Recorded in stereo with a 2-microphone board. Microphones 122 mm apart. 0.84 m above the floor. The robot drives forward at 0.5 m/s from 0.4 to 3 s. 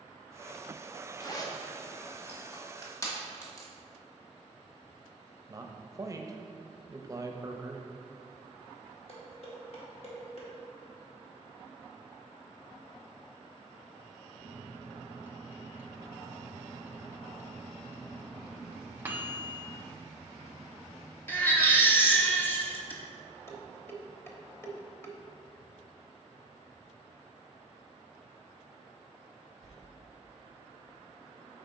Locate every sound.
1.2 s a zipper: 30° left (ahead or behind), 1.0 m; by 2.4 s 20° left (ahead or behind), 1.5 m
2.5 s crushing: 30° left (ahead or behind), 1.2 m; by 3.7 s 25° left (ahead or behind), 1.3 m
5.5 s a man speaking: 25° right (ahead or behind), 0.6 m
9.1 s dishes clattering: 55° left (ahead or behind), 1.5 m
14.4 s a microwave: 15° right (ahead or behind), 0.8 m
21.3 s a baby crying: 15° left (ahead or behind), 0.9 m
23.5 s dishes clattering: 20° left (ahead or behind), 0.7 m
29.6 s a sliding door: 5° left (ahead or behind), 2 m